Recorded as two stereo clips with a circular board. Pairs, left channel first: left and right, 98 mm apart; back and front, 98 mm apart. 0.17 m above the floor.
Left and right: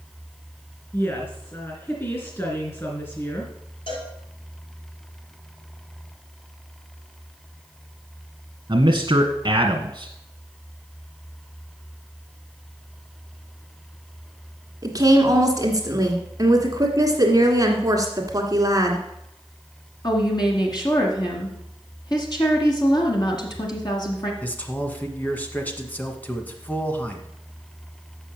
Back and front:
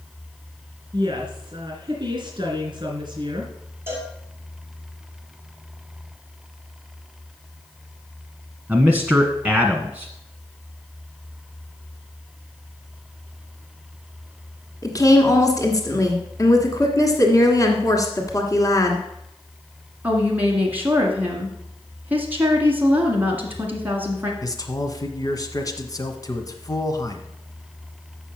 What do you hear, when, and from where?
0.9 s a woman speaking: 35° left, 2.5 m
3.9 s a cowbell: 65° left, 2.5 m
8.7 s a man speaking: 75° right, 1.4 m
14.8 s a woman speaking: 135° right, 1.8 m
20.0 s a woman speaking: 65° left, 1.7 m
24.4 s a man speaking: 155° left, 1.4 m